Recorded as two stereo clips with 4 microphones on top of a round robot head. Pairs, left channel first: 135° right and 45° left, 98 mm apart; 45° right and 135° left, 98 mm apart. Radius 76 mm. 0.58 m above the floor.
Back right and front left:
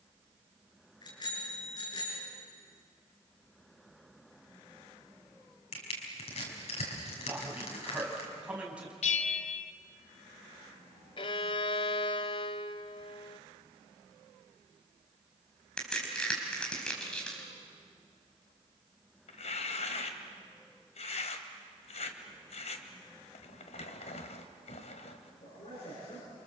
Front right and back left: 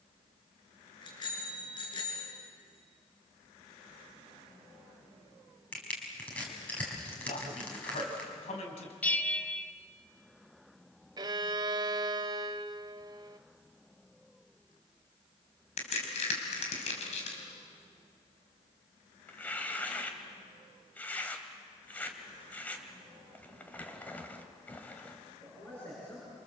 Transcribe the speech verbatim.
Bottom curve coming to...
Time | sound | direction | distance
1.0 | a bicycle bell | 90° right | 6 m
5.7 | crushing | 120° right | 5 m
7.3 | a man speaking | 35° right | 4 m
9.0 | a bell | 120° right | 0.6 m
11.2 | a violin | 175° right | 0.6 m
15.8 | a crack | 55° right | 4.5 m
19.3 | tearing paper | 120° right | 1.9 m
25.4 | a man speaking | 120° right | 8 m